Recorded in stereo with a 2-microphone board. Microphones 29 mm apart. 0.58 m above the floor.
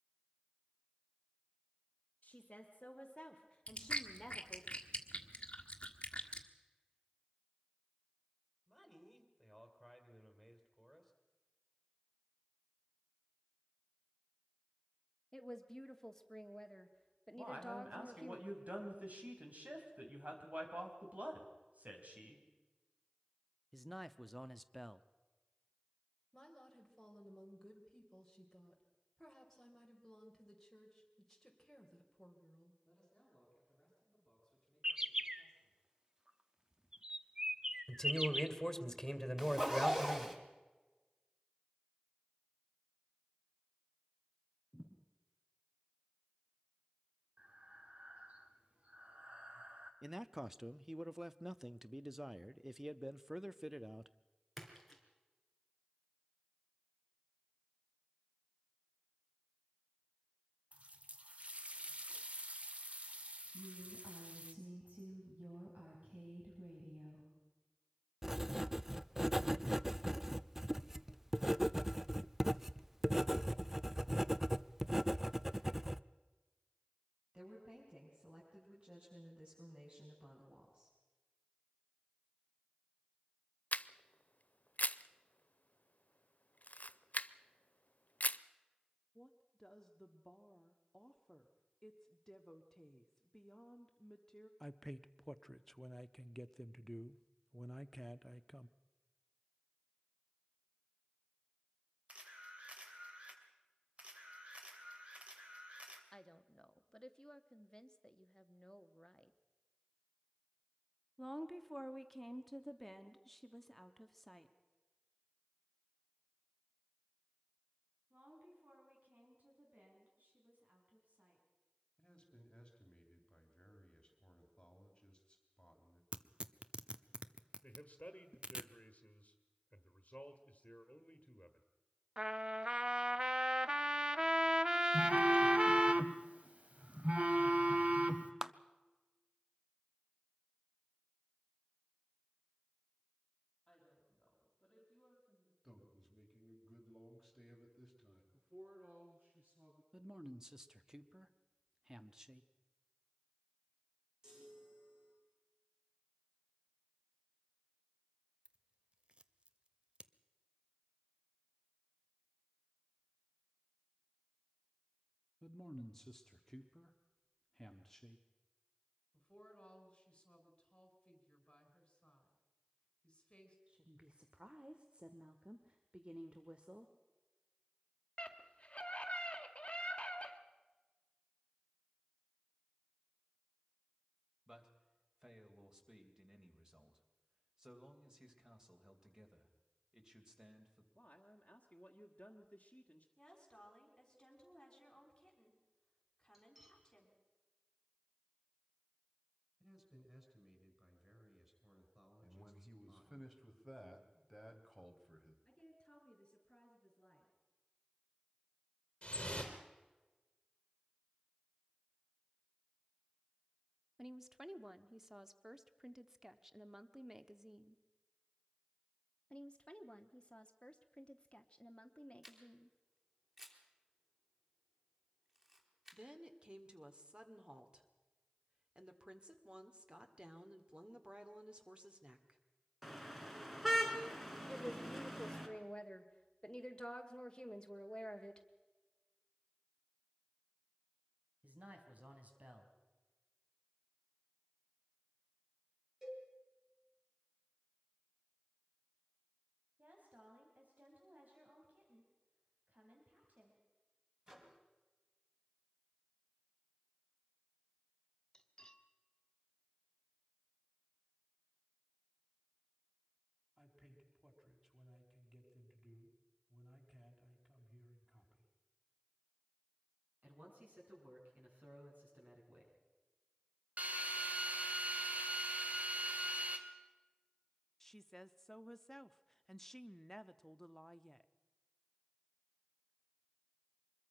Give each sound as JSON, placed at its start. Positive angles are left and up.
{"t": 2.2, "sound": "a woman speaking", "side_deg": 45, "distance_m": 2.0}
{"t": 3.7, "sound": "chewing", "side_deg": 40, "distance_m": 1.6}
{"t": 8.7, "sound": "a man speaking", "side_deg": -5, "distance_m": 3.0}
{"t": 15.3, "sound": "a woman speaking", "side_deg": 15, "distance_m": 1.4}
{"t": 17.4, "sound": "a man speaking", "side_deg": -60, "distance_m": 4.0}
{"t": 23.7, "sound": "a man speaking", "side_deg": 0, "distance_m": 0.8}
{"t": 26.3, "sound": "a woman speaking", "side_deg": 10, "distance_m": 3.5}
{"t": 32.9, "sound": "a man speaking", "side_deg": 20, "distance_m": 7.0}
{"t": 34.8, "sound": "a bird", "side_deg": -30, "distance_m": 0.9}
{"t": 37.9, "sound": "a man speaking", "side_deg": 10, "distance_m": 2.0}
{"t": 39.4, "sound": "a zipper", "side_deg": -20, "distance_m": 3.0}
{"t": 44.7, "sound": "a thud", "side_deg": -10, "distance_m": 3.5}
{"t": 47.4, "sound": "breathing", "side_deg": -50, "distance_m": 1.9}
{"t": 50.0, "sound": "a man speaking", "side_deg": -15, "distance_m": 0.6}
{"t": 54.6, "sound": "a splash", "side_deg": 0, "distance_m": 3.0}
{"t": 60.7, "sound": "a running tap", "side_deg": -50, "distance_m": 1.1}
{"t": 63.5, "sound": "a woman speaking", "side_deg": -75, "distance_m": 4.0}
{"t": 68.2, "sound": "writing", "side_deg": -15, "distance_m": 0.5}
{"t": 77.3, "sound": "a woman speaking", "side_deg": -40, "distance_m": 5.0}
{"t": 83.7, "sound": "a camera shutter", "side_deg": 65, "distance_m": 0.5}
{"t": 89.2, "sound": "a woman speaking", "side_deg": 15, "distance_m": 1.2}
{"t": 94.6, "sound": "a man speaking", "side_deg": 5, "distance_m": 0.8}
{"t": 102.1, "sound": "a camera shutter", "side_deg": -45, "distance_m": 2.5}
{"t": 106.1, "sound": "a woman speaking", "side_deg": 25, "distance_m": 1.0}
{"t": 111.2, "sound": "a woman speaking", "side_deg": 5, "distance_m": 1.2}
{"t": 118.1, "sound": "a woman speaking", "side_deg": -75, "distance_m": 6.0}
{"t": 122.0, "sound": "a man speaking", "side_deg": 30, "distance_m": 3.5}
{"t": 126.1, "sound": "tearing paper", "side_deg": -40, "distance_m": 0.7}
{"t": 127.6, "sound": "a man speaking", "side_deg": 50, "distance_m": 1.5}
{"t": 132.2, "sound": "a trumpet", "side_deg": -25, "distance_m": 0.5}
{"t": 134.9, "sound": "a phone buzzing", "side_deg": -50, "distance_m": 1.5}
{"t": 138.4, "sound": "a clap", "side_deg": -20, "distance_m": 0.7}
{"t": 143.7, "sound": "a woman speaking", "side_deg": 25, "distance_m": 4.5}
{"t": 145.6, "sound": "a man speaking", "side_deg": -20, "distance_m": 3.5}
{"t": 148.3, "sound": "a woman speaking", "side_deg": -65, "distance_m": 8.5}
{"t": 149.9, "sound": "a man speaking", "side_deg": -25, "distance_m": 1.1}
{"t": 154.2, "sound": "a chime", "side_deg": -25, "distance_m": 9.0}
{"t": 158.4, "sound": "scissors", "side_deg": -40, "distance_m": 0.7}
{"t": 165.4, "sound": "a man speaking", "side_deg": 10, "distance_m": 1.3}
{"t": 169.1, "sound": "a woman speaking", "side_deg": 30, "distance_m": 5.0}
{"t": 173.7, "sound": "a woman speaking", "side_deg": -40, "distance_m": 1.4}
{"t": 178.2, "sound": "a scream", "side_deg": 40, "distance_m": 2.0}
{"t": 184.5, "sound": "a man speaking", "side_deg": -25, "distance_m": 3.0}
{"t": 190.9, "sound": "a man speaking", "side_deg": 45, "distance_m": 1.5}
{"t": 193.2, "sound": "a woman speaking", "side_deg": 20, "distance_m": 6.5}
{"t": 196.3, "sound": "cutlery clinking", "side_deg": -5, "distance_m": 3.5}
{"t": 199.6, "sound": "a man speaking", "side_deg": -15, "distance_m": 5.0}
{"t": 202.2, "sound": "a man speaking", "side_deg": -5, "distance_m": 3.0}
{"t": 205.4, "sound": "a woman speaking", "side_deg": 35, "distance_m": 7.0}
{"t": 209.0, "sound": "dripping", "side_deg": 40, "distance_m": 3.5}
{"t": 214.0, "sound": "a woman speaking", "side_deg": -15, "distance_m": 1.1}
{"t": 219.3, "sound": "a woman speaking", "side_deg": 35, "distance_m": 0.9}
{"t": 222.2, "sound": "a camera shutter", "side_deg": -10, "distance_m": 3.0}
{"t": 225.9, "sound": "a woman speaking", "side_deg": -35, "distance_m": 2.0}
{"t": 232.8, "sound": "a car horn", "side_deg": -5, "distance_m": 2.5}
{"t": 234.5, "sound": "a woman speaking", "side_deg": 25, "distance_m": 2.0}
{"t": 241.4, "sound": "a man speaking", "side_deg": -60, "distance_m": 3.5}
{"t": 246.0, "sound": "a cowbell", "side_deg": -15, "distance_m": 6.0}
{"t": 249.8, "sound": "a woman speaking", "side_deg": -75, "distance_m": 3.5}
{"t": 254.3, "sound": "a microwave", "side_deg": -30, "distance_m": 4.0}
{"t": 258.3, "sound": "cutlery clinking", "side_deg": 30, "distance_m": 1.4}
{"t": 263.6, "sound": "a man speaking", "side_deg": -25, "distance_m": 5.0}
{"t": 270.2, "sound": "a man speaking", "side_deg": -75, "distance_m": 8.0}
{"t": 273.8, "sound": "a drill", "side_deg": -60, "distance_m": 2.0}
{"t": 277.8, "sound": "a woman speaking", "side_deg": 10, "distance_m": 0.8}